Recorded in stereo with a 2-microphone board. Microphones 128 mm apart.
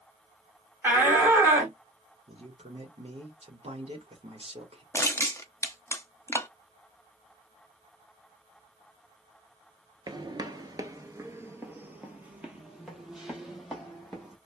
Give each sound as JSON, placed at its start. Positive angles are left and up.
{"t": 0.8, "sound": "a shout", "side_deg": -15, "distance_m": 2.0}
{"t": 2.3, "sound": "a man speaking", "side_deg": -55, "distance_m": 1.4}
{"t": 4.9, "sound": "crushing", "side_deg": 20, "distance_m": 0.7}
{"t": 10.1, "sound": "footsteps", "side_deg": -35, "distance_m": 0.9}